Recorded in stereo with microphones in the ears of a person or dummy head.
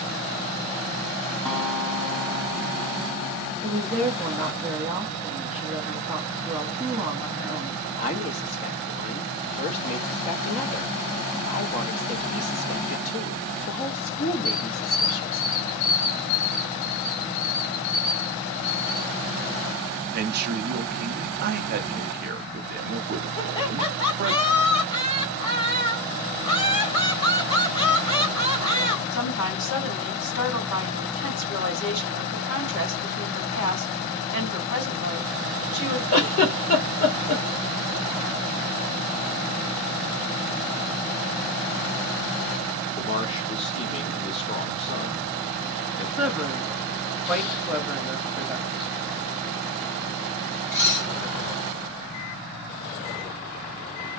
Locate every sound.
1.4 s a guitar: 5° left (ahead or behind), 1.1 m
3.6 s a woman speaking: centre (ahead or behind), 0.9 m
8.0 s a woman speaking: 50° left (ahead or behind), 0.7 m
14.4 s a squeak: 45° left (ahead or behind), 0.8 m
20.1 s a man speaking: 50° right (ahead or behind), 0.5 m
23.4 s laughter: 30° left (ahead or behind), 1.3 m
29.1 s a woman speaking: 80° left, 2.5 m
36.1 s a giggle: 40° left (ahead or behind), 1.7 m
43.0 s a man speaking: 40° left (ahead or behind), 1.1 m
46.2 s a woman speaking: centre (ahead or behind), 0.7 m
50.7 s dishes clattering: 55° left (ahead or behind), 2 m